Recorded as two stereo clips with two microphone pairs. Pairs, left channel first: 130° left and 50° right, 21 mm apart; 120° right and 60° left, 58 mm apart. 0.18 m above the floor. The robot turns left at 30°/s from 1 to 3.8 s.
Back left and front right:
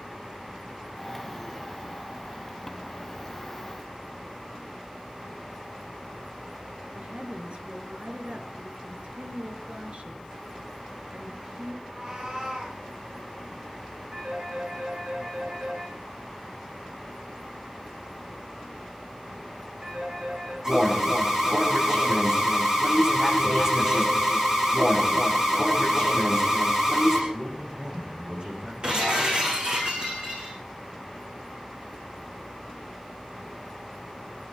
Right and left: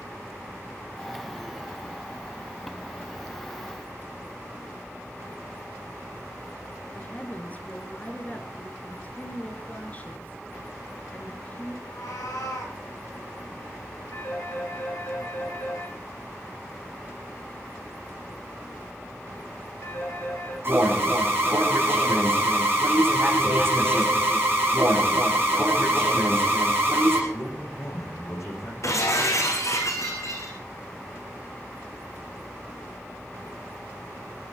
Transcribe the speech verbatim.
heavens were lighted up with continual flashes, and the people Warning, corporate channels, please activate mission. Warning, corporate channels, please.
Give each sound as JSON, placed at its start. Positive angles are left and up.
{"t": 7.0, "sound": "a woman speaking", "azimuth_deg": -65, "distance_m": 3.5}
{"t": 11.9, "sound": "a cat meowing", "azimuth_deg": -110, "distance_m": 9.5}
{"t": 14.1, "sound": "a phone ringing", "azimuth_deg": -90, "distance_m": 10.0}
{"t": 20.6, "sound": "an alarm", "azimuth_deg": 15, "distance_m": 7.0}
{"t": 27.3, "sound": "a man speaking", "azimuth_deg": -90, "distance_m": 8.5}
{"t": 28.8, "sound": "breaking glass", "azimuth_deg": -100, "distance_m": 4.5}